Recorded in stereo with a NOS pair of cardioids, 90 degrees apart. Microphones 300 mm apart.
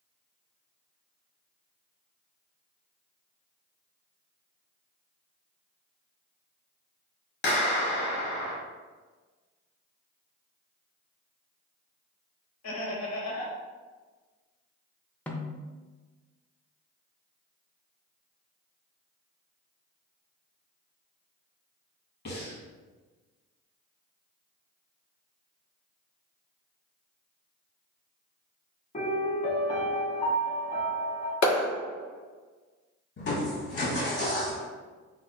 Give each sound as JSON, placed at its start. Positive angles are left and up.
{"t": 7.4, "sound": "a clap", "azimuth_deg": 40, "distance_m": 1.5}
{"t": 12.6, "sound": "laughter", "azimuth_deg": 60, "distance_m": 1.7}
{"t": 15.3, "sound": "a snare drum", "azimuth_deg": 5, "distance_m": 0.5}
{"t": 22.2, "sound": "breathing", "azimuth_deg": 35, "distance_m": 1.4}
{"t": 28.9, "sound": "a piano", "azimuth_deg": 25, "distance_m": 1.2}
{"t": 31.4, "sound": "a clap", "azimuth_deg": 65, "distance_m": 1.5}
{"t": 33.2, "sound": "crushing", "azimuth_deg": 50, "distance_m": 1.9}